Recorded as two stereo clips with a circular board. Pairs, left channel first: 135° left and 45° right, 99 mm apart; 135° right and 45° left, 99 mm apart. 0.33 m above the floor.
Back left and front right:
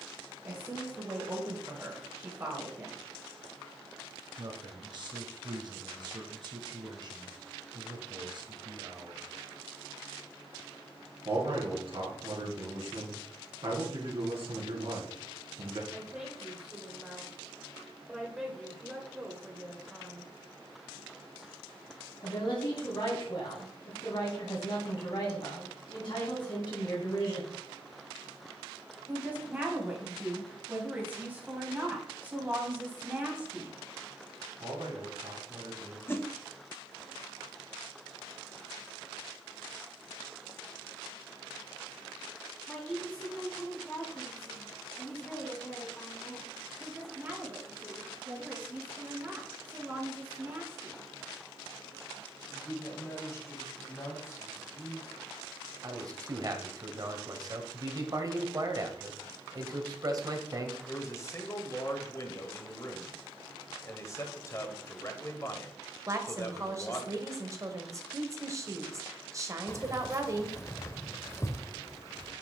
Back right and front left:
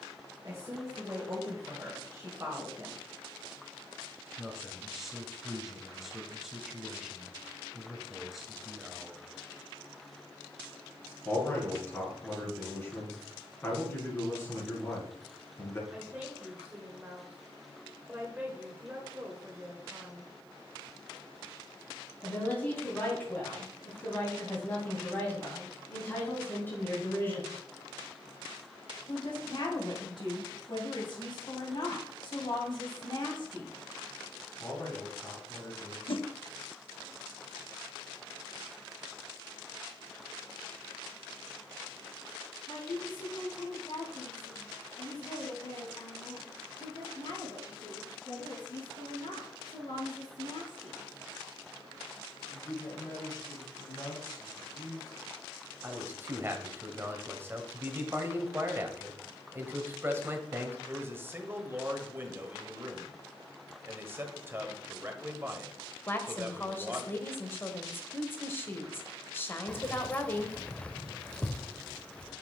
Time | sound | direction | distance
0.5 | a woman speaking | 5° left | 1.8 m
4.4 | a man speaking | 40° right | 1.4 m
11.2 | a man speaking | 70° right | 3 m
15.9 | a woman speaking | 15° left | 1.5 m
22.2 | a woman speaking | 160° left | 3 m
29.1 | a woman speaking | 115° right | 2.5 m
34.6 | a man speaking | 75° right | 4.5 m
36.1 | a whoosh | 160° right | 0.6 m
42.7 | a woman speaking | 150° right | 2 m
46.8 | a woman speaking | 115° right | 3.5 m
52.5 | a man speaking | 175° right | 2.5 m
55.8 | a man speaking | 10° right | 1.3 m
60.9 | a man speaking | 95° left | 1.2 m
66.1 | a woman speaking | 80° right | 1.1 m
69.7 | keys jangling | 160° left | 0.6 m